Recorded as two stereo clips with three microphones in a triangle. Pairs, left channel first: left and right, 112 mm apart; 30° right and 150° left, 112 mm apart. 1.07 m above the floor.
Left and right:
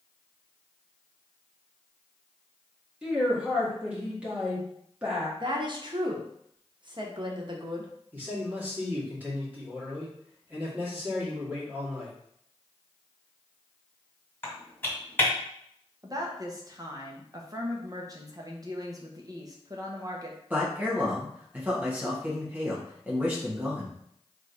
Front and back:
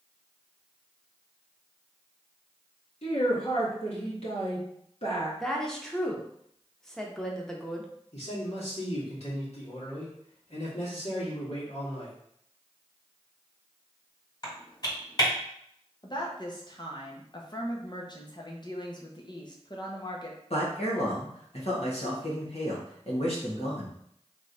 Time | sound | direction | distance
3.0 | a woman speaking | 10° right | 1.9 m
5.4 | a woman speaking | 115° right | 0.9 m
8.1 | a man speaking | 15° right | 2 m
14.4 | typing on a keyboard | 20° left | 1.9 m
16.0 | a woman speaking | 50° right | 0.9 m
20.5 | a man speaking | 15° right | 1.5 m